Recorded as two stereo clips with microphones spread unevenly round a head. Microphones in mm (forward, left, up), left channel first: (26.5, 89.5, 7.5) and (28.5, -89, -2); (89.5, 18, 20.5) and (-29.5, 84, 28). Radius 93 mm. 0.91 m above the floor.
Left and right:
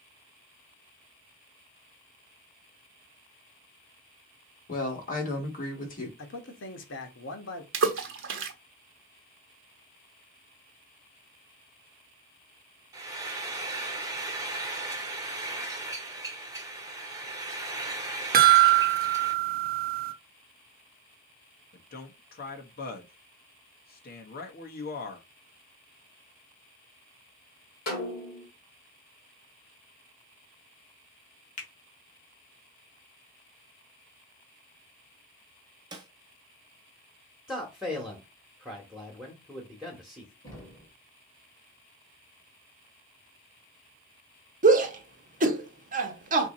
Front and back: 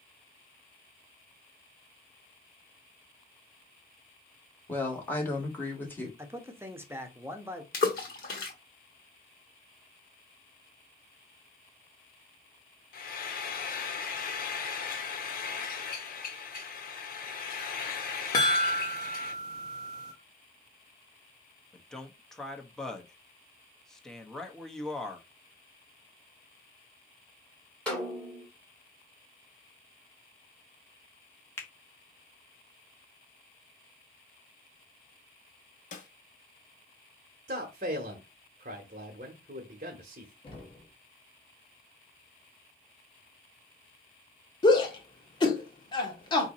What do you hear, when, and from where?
4.7 s a woman speaking: 45° left, 2 m
6.2 s a man speaking: 75° left, 1.3 m
7.7 s a splash: 75° right, 1.1 m
12.9 s frying: 15° right, 1.3 m
18.3 s a chime: 90° right, 0.6 m
21.7 s a man speaking: 55° left, 1.1 m
27.9 s a snare drum: 55° left, 2.5 m
31.6 s a finger snap: 40° left, 1.3 m
35.9 s a snare drum: 25° right, 1.1 m
37.5 s a man speaking: 175° right, 1.1 m
40.4 s knocking: 20° left, 3 m
44.6 s a shout: 75° right, 1.2 m